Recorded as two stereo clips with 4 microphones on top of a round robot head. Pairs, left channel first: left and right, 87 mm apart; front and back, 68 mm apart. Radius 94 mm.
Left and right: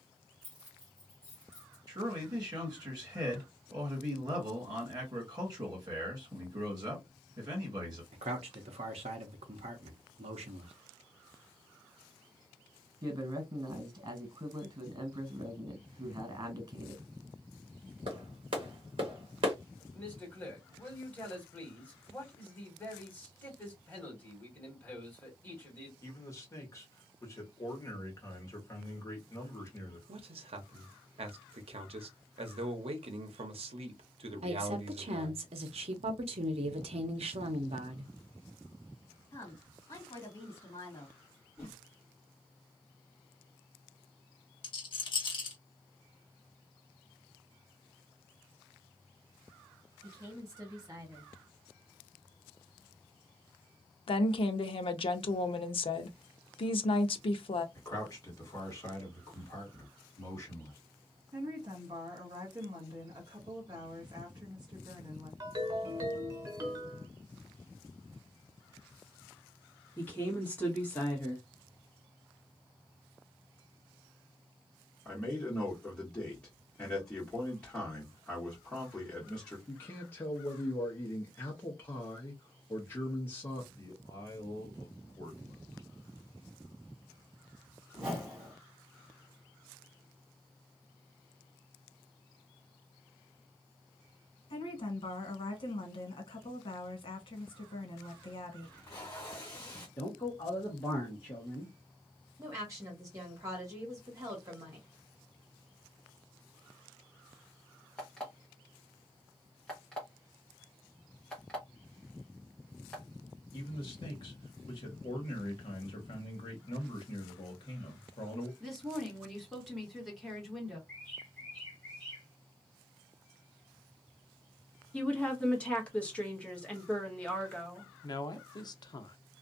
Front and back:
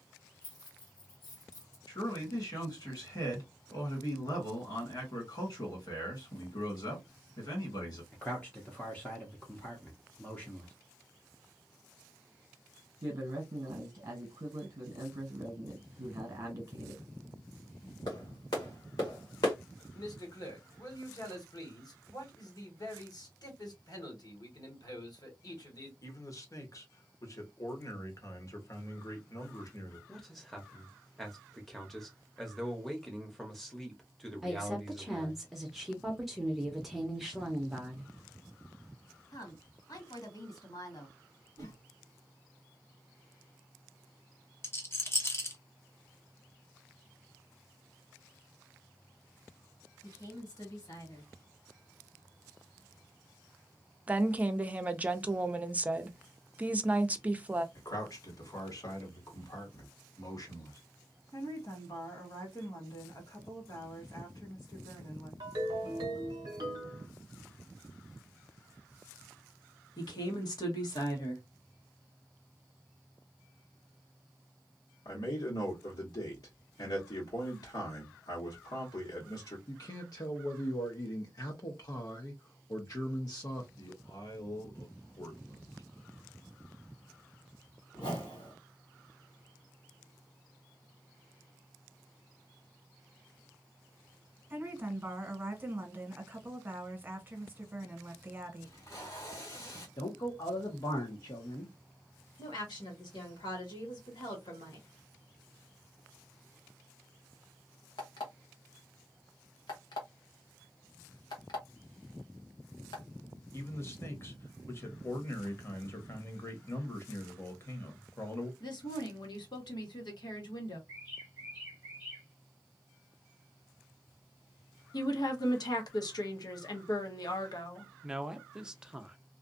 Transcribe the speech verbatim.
Surely this youngster's head ought to be level on agricultural affairs when he grows up, if anybody's a... Crouched at the far side of the compartment, motionless. He had been recognized as equivalent to an emperor's regnant who had abdicated. Mister Clerk, will you tell us, please, what is the very stiffest penalty we can impose for each of these? Even the snakes, which at ordinary times are found in great numbers near them. What has happened? Asked the Countess, as though awakening from a sleep to the realities of life. I accept the chance as a cheap opportunity of attaining Schlangenbad. Come, I'm for the beans to Milo. He came and stood beside her. Then came to him a gentlewoman and said, "These knights be fled." Crouched at the far side of the compartment, motionless. Henry Dunbar arrived in London a couple of hours after Mister Vernon left. He came and stood beside her. I made a note of the date, and at the appointed time, I was promptly at Mister You can't tell whether you are eating apple pie or German soft the Isle of Portland. Henry Dunbar arrived in London a couple of hours after Mister Vernon left the Abbey. Don't go out of the barn, children. No action of this young prodigy was withheld from life. Even the snakes, which at ordinary times are found in great numbers near the volcano, crawled away. This morning, when you spoke to me through the carriage window, you would have them attack the strangers and burn the Argo. Now at this time,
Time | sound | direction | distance
0.4 | keys jangling | 25° right | 1.4 m
1.9 | a man speaking | 35° right | 1.6 m
8.1 | a man speaking | 75° right | 0.6 m
13.0 | a man speaking | 135° right | 1.0 m
18.1 | a clap | 50° right | 0.9 m
19.8 | a man speaking | 20° left | 1.7 m
26.0 | a man speaking | 35° left | 1.3 m
30.1 | a man speaking | 90° right | 0.7 m
34.4 | a woman speaking | 95° right | 0.6 m
39.3 | a woman speaking | 25° left | 1.8 m
41.6 | a whoosh | 30° left | 1.9 m
44.6 | a rattle | 55° left | 0.9 m
50.0 | a woman speaking | 35° right | 1.7 m
54.1 | a woman speaking | 110° left | 0.6 m
57.8 | a man speaking | 35° left | 1.7 m
61.3 | a woman speaking | 40° right | 1.5 m
65.4 | a ringtone | 140° right | 0.7 m
70.0 | a woman speaking | 20° left | 1.2 m
75.0 | a man speaking | 15° left | 1.4 m
79.7 | a man speaking | 25° left | 0.8 m
83.8 | a man speaking | 35° left | 1.7 m
87.9 | a whoosh | 20° right | 1.8 m
94.5 | a woman speaking | 115° left | 1.2 m
98.6 | tape being pulled | 30° left | 1.8 m
100.0 | a man speaking | 35° left | 0.9 m
102.4 | a woman speaking | 30° right | 1.3 m
108.0 | an alarm clock | 10° left | 0.8 m
113.5 | a man speaking | 50° left | 1.2 m
118.6 | a woman speaking | straight ahead | 1.3 m
120.9 | a bird | 145° left | 1.2 m
124.9 | a woman speaking | 15° left | 1.0 m
128.0 | a man speaking | 100° left | 0.6 m